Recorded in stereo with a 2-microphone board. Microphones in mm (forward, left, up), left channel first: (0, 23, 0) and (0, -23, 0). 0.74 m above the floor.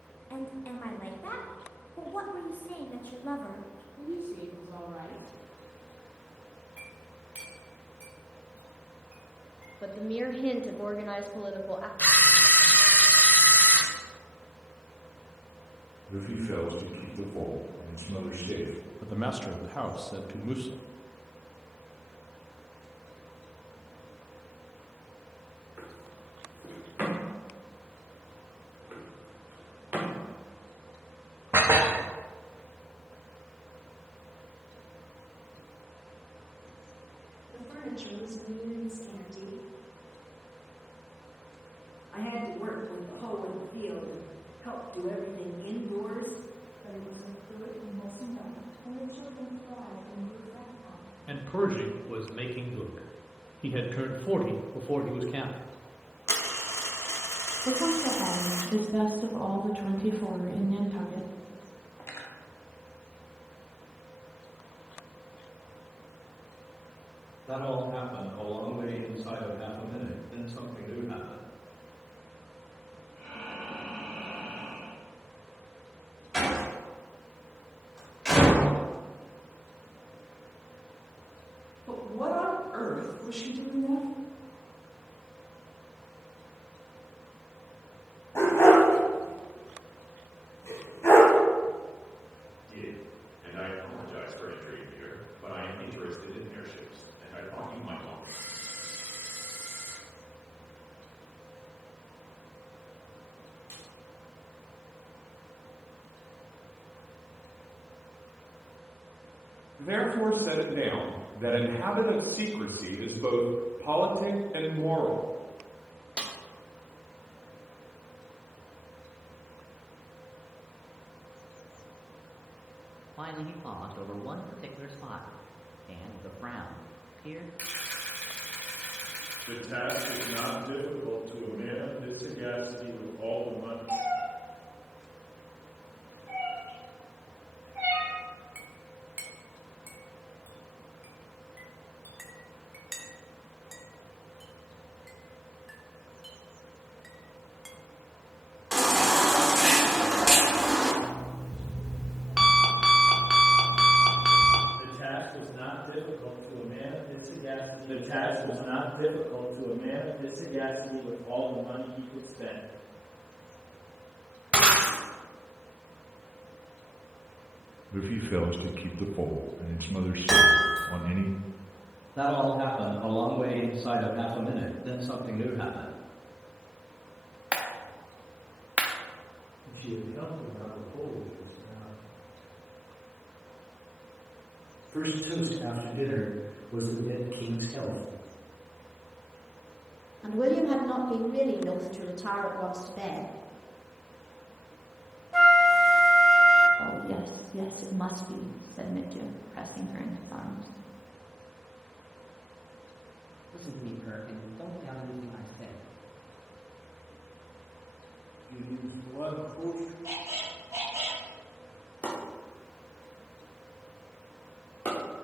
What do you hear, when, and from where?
0.3 s a woman speaking: 40° left (ahead or behind), 0.9 m
4.0 s a woman speaking: 75° right (ahead or behind), 2 m
6.8 s a clink: 35° right (ahead or behind), 2.5 m
9.8 s a woman speaking: 20° left (ahead or behind), 0.6 m
12.0 s a camera shutter: 35° left (ahead or behind), 0.6 m
16.1 s a man speaking: 65° right (ahead or behind), 1.9 m
19.0 s a man speaking: 10° left (ahead or behind), 0.5 m
25.8 s a drawer: 45° right (ahead or behind), 1.1 m
31.5 s dishes clattering: 50° right (ahead or behind), 0.6 m
37.5 s a woman speaking: 20° right (ahead or behind), 1.7 m
42.1 s a woman speaking: 40° left (ahead or behind), 1.5 m
46.8 s a woman speaking: 65° left (ahead or behind), 2.5 m
51.3 s a man speaking: 25° left (ahead or behind), 0.6 m
56.3 s a dropped coin: 65° left (ahead or behind), 0.6 m
57.6 s a woman speaking: 30° right (ahead or behind), 0.9 m
62.0 s cutlery clinking: 60° left (ahead or behind), 0.9 m
67.5 s a man speaking: 25° left (ahead or behind), 1.9 m
73.2 s breathing: 25° left (ahead or behind), 1.2 m
76.3 s a door slam: 15° left (ahead or behind), 2 m
81.9 s a woman speaking: 10° left (ahead or behind), 1.3 m
88.3 s a dog barking: 65° left (ahead or behind), 1.5 m
92.7 s a man speaking: 20° left (ahead or behind), 1.7 m
98.2 s a camera shutter: 50° right (ahead or behind), 2.5 m
103.7 s a snare drum: 60° left (ahead or behind), 1.5 m
109.8 s a man speaking: 45° right (ahead or behind), 1.1 m
116.2 s a snare drum: 25° left (ahead or behind), 0.7 m
123.2 s a man speaking: 25° right (ahead or behind), 0.6 m
127.6 s a camera shutter: 35° left (ahead or behind), 2 m
129.5 s a man speaking: 35° right (ahead or behind), 1.6 m
133.9 s a cat meowing: 50° right (ahead or behind), 2.5 m
138.6 s a clink: 45° right (ahead or behind), 0.7 m
142.2 s a clink: 5° right (ahead or behind), 0.7 m
148.7 s a baby crying: 5° right (ahead or behind), 1.1 m
151.0 s an alarm clock: 15° right (ahead or behind), 0.7 m
154.8 s a man speaking: 40° left (ahead or behind), 2.5 m
157.9 s a man speaking: 40° right (ahead or behind), 1.3 m
164.5 s breaking glass: 25° right (ahead or behind), 1.1 m
167.9 s a man speaking: 35° right (ahead or behind), 0.6 m
170.3 s a chime: 15° left (ahead or behind), 1.9 m
172.2 s a man speaking: 20° right (ahead or behind), 1.0 m
177.5 s a clap: 25° right (ahead or behind), 0.6 m
179.7 s a man speaking: 55° left (ahead or behind), 2.0 m
184.9 s a man speaking: 50° right (ahead or behind), 1.7 m
190.2 s a woman speaking: 15° left (ahead or behind), 1.0 m
195.3 s a flute: 10° left (ahead or behind), 0.6 m
196.8 s a woman speaking: 25° left (ahead or behind), 0.8 m
203.5 s a man speaking: 20° left (ahead or behind), 1.1 m
208.5 s a man speaking: 55° left (ahead or behind), 1.3 m
210.0 s a squeak: 75° right (ahead or behind), 1.6 m
212.0 s chopping: 40° left (ahead or behind), 1.6 m